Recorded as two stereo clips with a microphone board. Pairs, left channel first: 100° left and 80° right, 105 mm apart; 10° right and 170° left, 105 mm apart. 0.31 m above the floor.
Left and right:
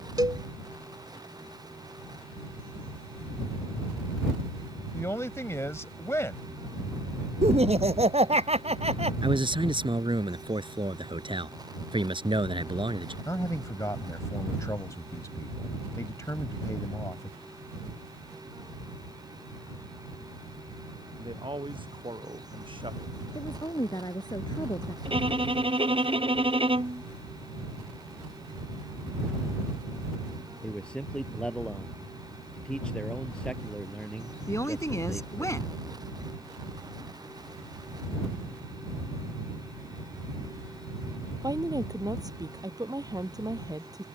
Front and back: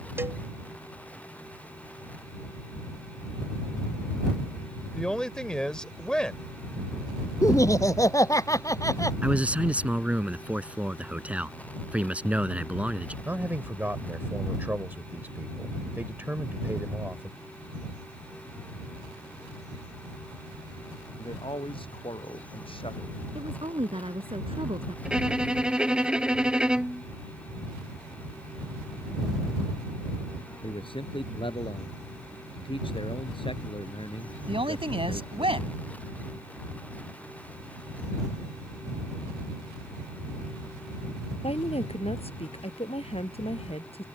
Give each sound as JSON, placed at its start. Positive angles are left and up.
{"t": 0.2, "sound": "a cowbell", "azimuth_deg": -125}
{"t": 4.9, "sound": "a woman speaking", "azimuth_deg": 65}
{"t": 7.4, "sound": "laughter", "azimuth_deg": -70}
{"t": 9.2, "sound": "a man speaking", "azimuth_deg": -115}
{"t": 13.2, "sound": "a man speaking", "azimuth_deg": 110}
{"t": 21.2, "sound": "a man speaking", "azimuth_deg": -40}
{"t": 23.4, "sound": "a woman speaking", "azimuth_deg": 145}
{"t": 25.1, "sound": "a violin", "azimuth_deg": -110}
{"t": 30.6, "sound": "a man speaking", "azimuth_deg": 20}
{"t": 34.5, "sound": "a woman speaking", "azimuth_deg": 155}
{"t": 41.4, "sound": "a woman speaking", "azimuth_deg": -25}